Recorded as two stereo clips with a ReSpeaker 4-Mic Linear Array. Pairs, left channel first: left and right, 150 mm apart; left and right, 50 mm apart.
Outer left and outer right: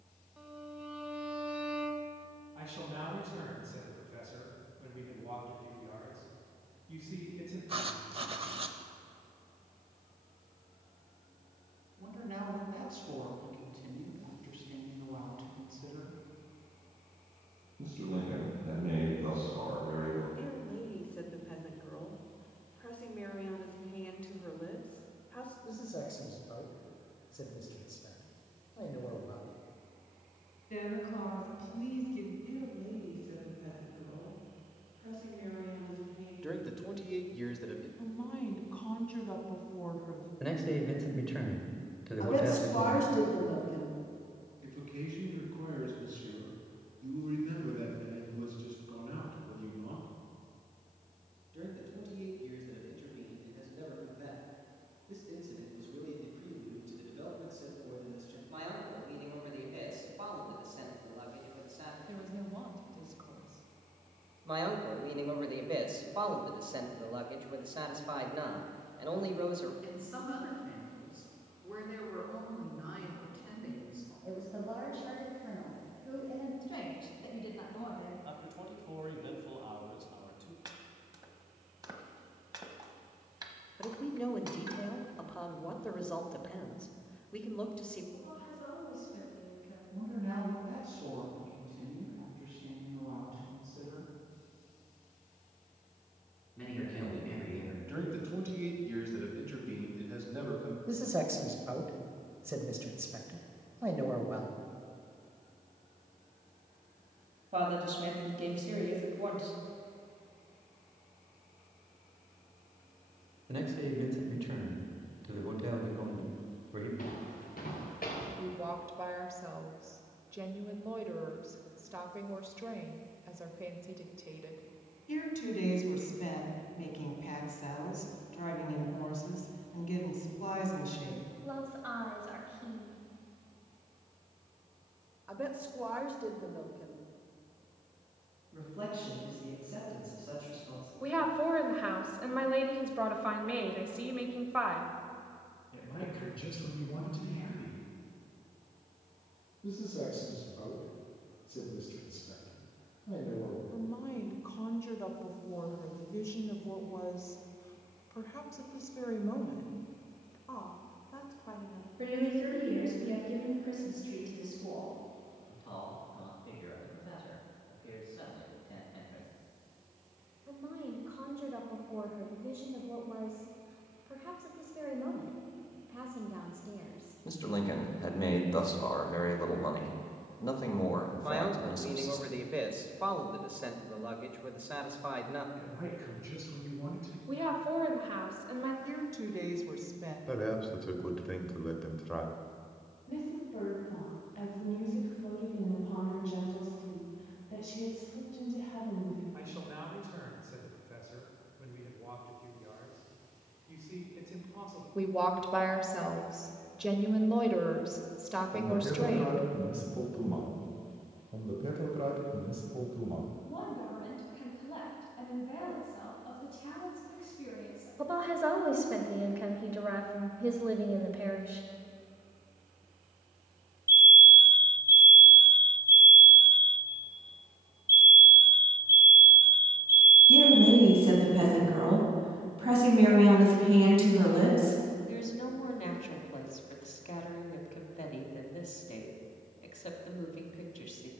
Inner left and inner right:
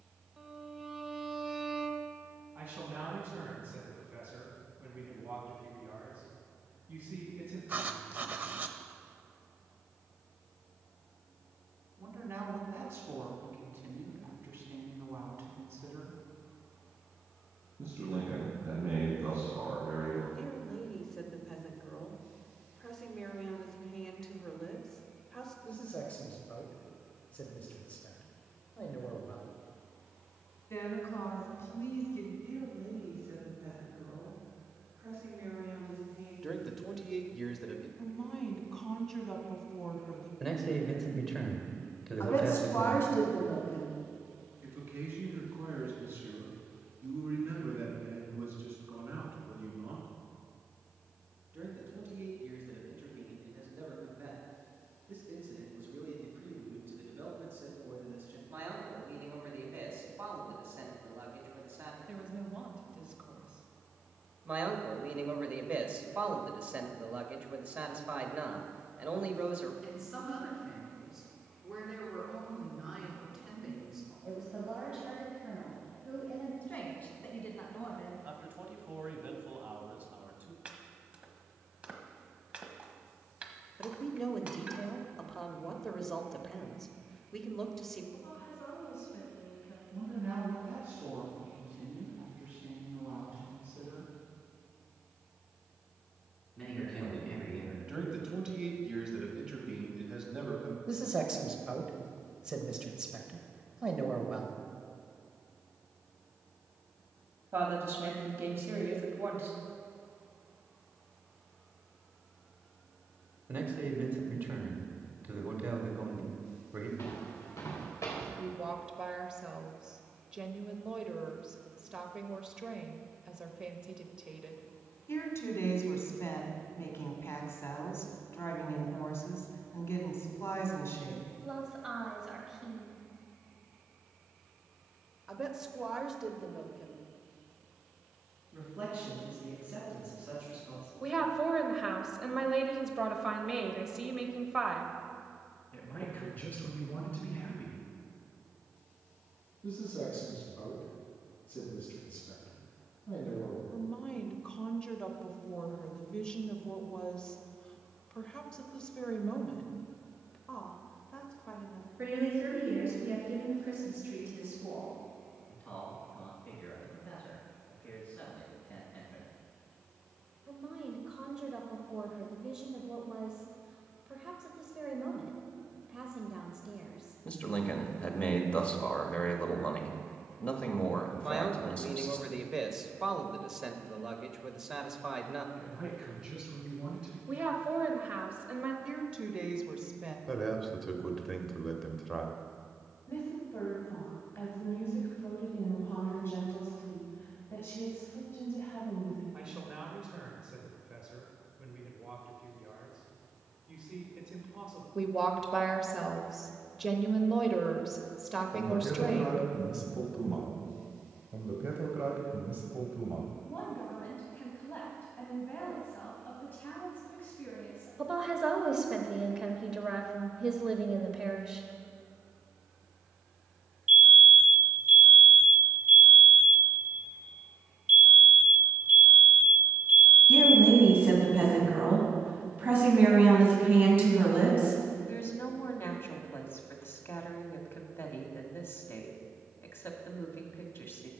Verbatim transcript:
"I shall now return," said the Professor, when we had walked a few yards. "You see, it's an easy task." "Wonder now what that's for," he continued, after standing a while to consider. Mister Lincoln had made thus far very little. "Dear lady," said the peasant girl, pressing Mariana's hand to her lips, "how..." "Missus Exum's boat," said Mister L'Estrange. "I know her well." "Santa Claus, please give..." "Dear lady," said the peasant girl, pressing Mariana's hand..." During the twenty-eight years that have been... Her mind conjured up before her the... The next day Vincent returned to the Hotel Segura. "I bet Squires live below him." "If occasion requires, monsieur, you will remember that man who has just gone out, will you not?" During the twenty-eight years that have intervened, it has never been met. This incident was really the prelude to the development set forth in this chapter. My uncle, leaning over the abyss, followed the descent of the Labyrinth of Santa. There was no want of discourse. My uncle, leaning over the abyss, followed the descent of the luggage with a satisfied nod, and only rose or... In some other families, where there were only nine or ten babies... It was the large-hearted colonel, who, in a... Strange that you did not know of him. After twenty-four eventful hours, our two... But if we know in detail upon what the result depends, we can look to see... Papa has always written me him. "Wonder now what that's for," he continued, after standing a while to consider. Many are killed every year. During the twenty-eight years that have intervened, it has never come... "Missus Exum's boat," said Mister Inspector. "I know her well." Father De Smet became serious at once. The next day Vincent returned to the Hotel de Conde, where he... We walked by ourselves, genuine loiterers, stopping or straying as our fancy dictated. Here two days were spent making pack saddles, driving in horses, and getting supplies in shape. Love's eyes are keen. "I bet Squires did the milking." Reflection is the acceptance of such responsibility. "We have four in the house, and my lady has brought a fine maid. I see you making five." "It might occur just when you wanted to be happy." "Missus Exum's boat," said Mister Inspector. "I know her." Her mind conjured up before her the vision of what was, perhaps at this very moment... "Ah, that's quite enough." "For nearly thirty years we have given the Christmas tree to the school." The tall, gaunt figure of the Professor appeared suddenly as Lieutenant entered. "Her mind conjured up before her the vision of what was, perhaps at this very moment, passing downstairs." Mister Lincoln had made thus far very little money. Nothing more, in My fact, uncle, than leaning over the abyss, followed the descent of the luggage with a satisfied nod. "It might come just when you wanted to be..." "We have four in the house, and my..." Here two days were spent. "Perhaps that's a good thing to let them try." Missus Bird thought, as the music floated in upon her gentle sleep, that she had slipped into heaven with him. "I shall now return," said the Professor, when we had walked a few yards. "You see, it's impossible..." We walked by ourselves, genuine loiterers, stopping or straying. Municipal Duma. From the Petrograd Municipal Duma. "One government can collect and avail itself of the talents of experience." "Papa has always spent the income he derived from his living in the parish." "Dear lady," said the peasant girl, pressing Mariana's hand to her lips. There is no more natural place for the scattering of confetti than this state, except the moving picture studio.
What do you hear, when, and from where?
0.4 s a violin: 10° right (ahead or behind), 0.8 m
2.5 s a man speaking: 45° right (ahead or behind), 2.5 m
7.7 s writing: 40° right (ahead or behind), 0.6 m
12.0 s a woman speaking: 65° right (ahead or behind), 2 m
17.8 s a man speaking: 60° right (ahead or behind), 3 m
20.4 s a woman speaking: 10° left (ahead or behind), 1.0 m
25.6 s a man speaking: 35° left (ahead or behind), 1.2 m
30.7 s a woman speaking: 65° left (ahead or behind), 2 m
32.4 s a woman speaking: 70° right (ahead or behind), 4.5 m
36.4 s a man speaking: centre (ahead or behind), 0.9 m
38.0 s a woman speaking: 10° left (ahead or behind), 1.7 m
40.4 s a man speaking: centre (ahead or behind), 1.3 m
42.2 s a woman speaking: 60° left (ahead or behind), 2.5 m
44.6 s a man speaking: 60° right (ahead or behind), 3 m
51.5 s a man speaking: 50° right (ahead or behind), 3 m
58.5 s a man speaking: 60° right (ahead or behind), 2.5 m
62.1 s a woman speaking: 25° right (ahead or behind), 1.4 m
64.5 s a man speaking: 30° right (ahead or behind), 0.9 m
69.8 s a woman speaking: 10° right (ahead or behind), 3.5 m
74.2 s a woman speaking: 20° right (ahead or behind), 2.5 m
76.6 s a woman speaking: 35° left (ahead or behind), 2 m
78.2 s a man speaking: 40° right (ahead or behind), 1.8 m
80.7 s chopping: 25° right (ahead or behind), 1.1 m
83.8 s a man speaking: 10° left (ahead or behind), 0.8 m
88.1 s a woman speaking: 70° left (ahead or behind), 3 m
89.9 s a woman speaking: 50° right (ahead or behind), 3 m
96.6 s a man speaking: 5° left (ahead or behind), 3.5 m
97.9 s a man speaking: 15° right (ahead or behind), 2.5 m
100.9 s a man speaking: 15° right (ahead or behind), 1.1 m
107.5 s a woman speaking: 55° right (ahead or behind), 1.6 m
113.5 s a man speaking: 45° right (ahead or behind), 1.6 m
117.0 s footsteps: 65° left (ahead or behind), 3 m; by 118.3 s 85° left, 3.5 m
118.4 s a woman speaking: 20° right (ahead or behind), 0.9 m
125.1 s a woman speaking: 65° left (ahead or behind), 1.8 m
131.4 s a woman speaking: 15° right (ahead or behind), 2 m
135.3 s a woman speaking: 10° right (ahead or behind), 0.9 m
138.5 s a man speaking: 35° right (ahead or behind), 4 m
141.0 s a woman speaking: 10° right (ahead or behind), 1.2 m
145.7 s a man speaking: 35° left (ahead or behind), 3 m
149.6 s a man speaking: 40° left (ahead or behind), 3 m
153.7 s a woman speaking: 20° left (ahead or behind), 1.1 m
160.5 s a woman speaking: 25° left (ahead or behind), 0.9 m
162.0 s a woman speaking: 55° right (ahead or behind), 4 m
165.5 s a man speaking: 35° left (ahead or behind), 4 m
170.5 s a woman speaking: 15° right (ahead or behind), 0.9 m
177.2 s a man speaking: 30° left (ahead or behind), 1.1 m
181.2 s a man speaking: 10° right (ahead or behind), 0.8 m
185.6 s a man speaking: 20° right (ahead or behind), 3 m
187.3 s a woman speaking: 40° right (ahead or behind), 1.1 m
188.8 s a woman speaking: 20° right (ahead or behind), 1.0 m
190.3 s a man speaking: 5° left (ahead or behind), 0.9 m
193.1 s a woman speaking: 55° left (ahead or behind), 2 m
199.3 s a man speaking: 20° right (ahead or behind), 1.4 m
204.9 s a woman speaking: 5° right (ahead or behind), 0.9 m
208.5 s a man speaking: 10° right (ahead or behind), 2 m
211.3 s a man speaking: 40° right (ahead or behind), 1.4 m
213.4 s a woman speaking: 40° left (ahead or behind), 1.9 m
218.0 s a woman speaking: 15° right (ahead or behind), 0.9 m
223.9 s a fire alarm: 20° right (ahead or behind), 4 m
230.3 s a woman speaking: 40° right (ahead or behind), 3 m
235.1 s a woman speaking: 55° left (ahead or behind), 1.5 m